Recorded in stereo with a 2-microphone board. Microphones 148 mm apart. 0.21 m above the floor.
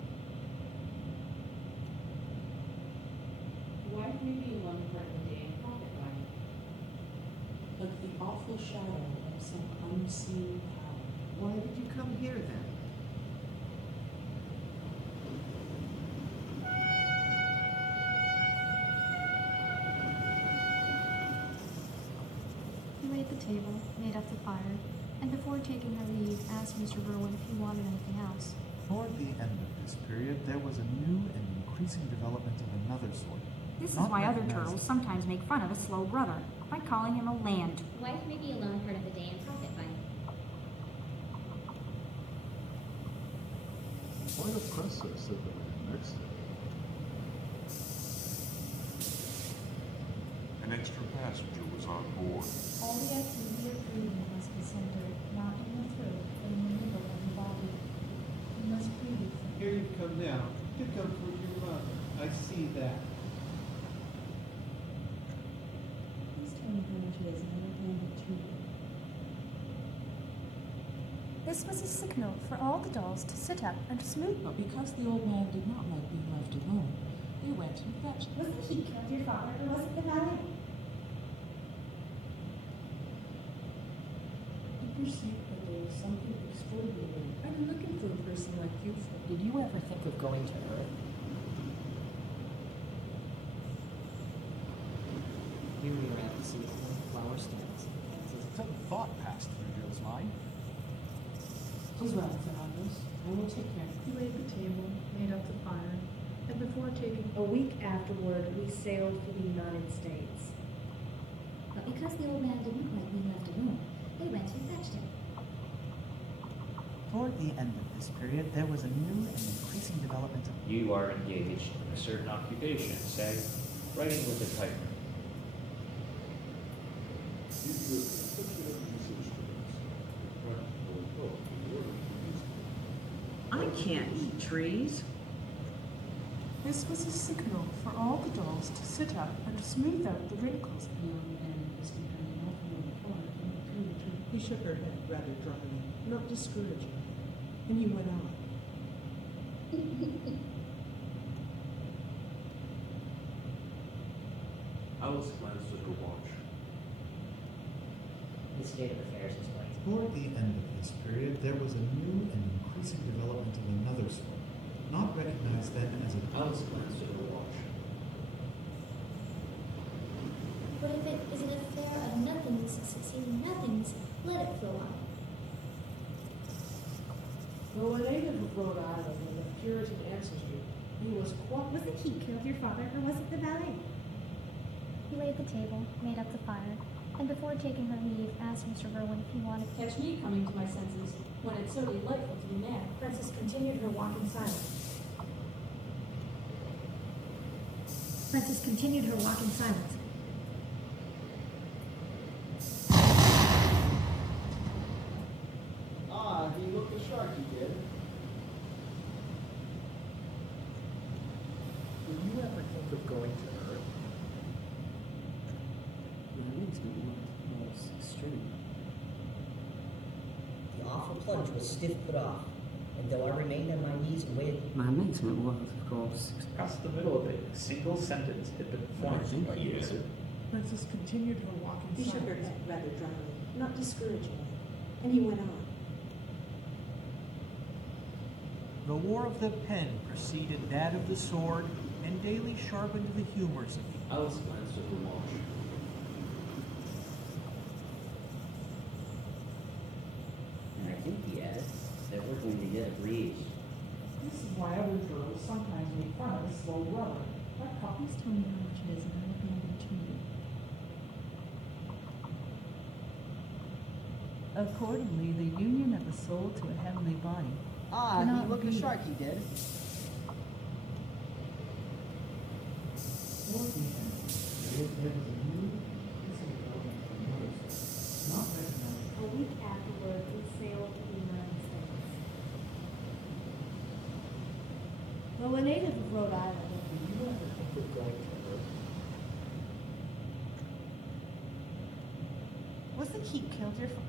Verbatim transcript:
Why can we be one part of the day and profit by it? Like the awful shadow of some unseen power. Why did you come here then? He laid the table, made up the fire, and before taking her leave, asked Mister Berwin if he wanted anything else. Toward the end of this period, there was a new and increasing development of another sort. This is why other turtles sometimes make fun of a slow brother, by calling him a land. Wife may be alone part of the day and profit by it. Why oppress her, said the man next day. An extra passenger was on board. All the activity of breathing must be centered, not in the throat, but in the middle of the body. You must breathe. Here you come now, to comfort your mother. I see that. Please tell me how much it is, and I will hand it to you. This was a signal for all the dolls to sit up and smooth. But because the old man did not like being left alone, they went and fetched him. Wasn't he killed your father, or was it the valet? You perceived that there was something extraordinary. I've been looking for a person like you. For... Did you ever think of going to Earth? Here we are at the sea flower stands. Some thought passed through Joe's mind. Please run, Fernandez. I will take care. He laid the table, made up the fire, and before taking a week afterward, we sailed for the United States. But because the old man didn't like being left alone, they went and fetched him. Toward the end of this period, there was a new and increasing development of... You are engaged in a certain occupation, say, writing with a typewriter. These are particular usage terms. Practical thought in order to use them. I can't eat trees. This was a signal for all the dolls to sit up and to smooth out the wrinkles. The young man was becoming awful on the floor and through the He shook her head rather dryly, not discouraging, and he went on. I will glance at your watch. The state of affairs is like. Toward the end of this period, there was a new and increasing development of another sort, not recognized then as a... Alice glanced at her watch. But if it is an affair of nothings succeeding nothings, let it for a while. Though a native of Rhode Island and of Puritan ancestry, he was quite... Wasn't he killed your father, or was it the valet? He laid the table, made up the fire, and before taking her leave, asked Mister Berwin if he wanted to catch me coming to my senses when it's so delightful to be mad. Frances continued her walk in silence. Frances continued her walk in silence. Ah, he looked a shark, he did. Did you ever think of going to Earth? The arrangement was extreme. The awful plunge was stiff put off, and though I remained on my knees and waited... My amazement was, of course... Across the middle of it, a single sentence had been formed by you. Frances continued her walk in silence. He shook her head rather dryly, not discouragingly, and he went on. The war of the pen preceded that of the sword, and daily sharpened the humors of the... Alice glanced at her watch. And I think, he added, that we're going to get a breeze. This is why other girls sometimes make fun of a slow brother. That copies tell me how much it is, and I will hand it to you. Accordingly, the union of a soul to a heavenly body. Ah, he looked a shark, he did. Toward the end, there was a new physical development of another sort, not recognized. A week afterward, we sailed to the United States. Though a native of Rhode Island, did you ever think of going to Earth? Wasn't he killed your father?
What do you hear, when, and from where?
3.8 s a woman speaking: 60° right (ahead or behind), 6 m
7.8 s a woman speaking: 40° right (ahead or behind), 9 m
11.3 s a man speaking: 5° right (ahead or behind), 3 m
16.6 s a trumpet: 75° right (ahead or behind), 3 m
23.0 s a woman speaking: 5° left (ahead or behind), 1.9 m
28.9 s a man speaking: 20° left (ahead or behind), 1.3 m
33.8 s a woman speaking: 10° left (ahead or behind), 1.6 m
37.9 s a woman speaking: 5° left (ahead or behind), 4.5 m
44.4 s a man speaking: 25° left (ahead or behind), 1.4 m
50.6 s a man speaking: 25° left (ahead or behind), 1.8 m
52.8 s a woman speaking: 20° left (ahead or behind), 5.5 m
59.6 s a man speaking: 10° left (ahead or behind), 5.5 m
66.3 s a woman speaking: 80° right, 8 m
71.5 s a woman speaking: 20° left (ahead or behind), 1.0 m
74.4 s a woman speaking: 35° right (ahead or behind), 1.7 m
78.4 s a woman speaking: 70° right (ahead or behind), 9 m
84.8 s a woman speaking: 70° right (ahead or behind), 8.5 m
87.4 s a woman speaking: 65° right (ahead or behind), 3.5 m
89.3 s a man speaking: 40° right (ahead or behind), 1.3 m
95.8 s a man speaking: 50° right (ahead or behind), 2.0 m
98.5 s a man speaking: 10° right (ahead or behind), 1.2 m
102.0 s a woman speaking: 5° right (ahead or behind), 7.5 m
104.1 s a woman speaking: 5° left (ahead or behind), 3.5 m
107.3 s a woman speaking: 65° right (ahead or behind), 3.5 m
111.8 s a woman speaking: 65° right (ahead or behind), 3.5 m
117.1 s a man speaking: 20° right (ahead or behind), 1.4 m
120.6 s a man speaking: 15° left (ahead or behind), 5 m
127.5 s a man speaking: 55° right (ahead or behind), 4.5 m
133.5 s a woman speaking: 10° left (ahead or behind), 2.5 m
136.6 s a woman speaking: 20° right (ahead or behind), 2 m
141.0 s a woman speaking: 30° right (ahead or behind), 7 m
144.3 s a woman speaking: 35° left (ahead or behind), 3 m
149.7 s laughter: 30° left (ahead or behind), 3 m
155.0 s a man speaking: 40° right (ahead or behind), 9.5 m
158.5 s a man speaking: 15° right (ahead or behind), 5.5 m
159.8 s a man speaking: 55° left (ahead or behind), 3 m
166.3 s a man speaking: 65° right (ahead or behind), 6 m
170.8 s a woman speaking: 40° right (ahead or behind), 3.5 m
177.7 s a woman speaking: 30° right (ahead or behind), 7 m
181.7 s a woman speaking: 55° left (ahead or behind), 2.5 m
185.1 s a woman speaking: 10° right (ahead or behind), 1.1 m
189.8 s a woman speaking: 35° right (ahead or behind), 6.5 m
193.0 s a woman speaking: 20° left (ahead or behind), 5 m
198.3 s a woman speaking: 60° right (ahead or behind), 2 m
202.9 s an explosion: 25° right (ahead or behind), 1.4 m
206.1 s a man speaking: 35° right (ahead or behind), 7 m
212.1 s a man speaking: 20° right (ahead or behind), 3 m
216.3 s a man speaking: 60° left (ahead or behind), 2 m
220.7 s a man speaking: 45° left (ahead or behind), 3.5 m
224.7 s a man speaking: 15° right (ahead or behind), 1.8 m
226.5 s a man speaking: 20° right (ahead or behind), 4 m
229.0 s a man speaking: 40° left (ahead or behind), 2 m
230.5 s a woman speaking: 60° left (ahead or behind), 2 m
232.0 s a woman speaking: 25° left (ahead or behind), 4 m
238.8 s a man speaking: 20° right (ahead or behind), 1.3 m
244.1 s a man speaking: 25° right (ahead or behind), 5.5 m
250.8 s a man speaking: 60° right (ahead or behind), 3 m
254.2 s a woman speaking: 20° right (ahead or behind), 4.5 m
258.0 s a woman speaking: 30° left (ahead or behind), 3.5 m
264.6 s a woman speaking: centre (ahead or behind), 1.1 m
267.9 s a man speaking: 25° left (ahead or behind), 1.3 m
273.5 s a man speaking: 50° right (ahead or behind), 7 m
279.2 s a woman speaking: 30° left (ahead or behind), 2 m
285.4 s a woman speaking: 45° left (ahead or behind), 1.8 m
286.9 s a man speaking: 60° right (ahead or behind), 5 m
293.0 s a woman speaking: 30° right (ahead or behind), 1.4 m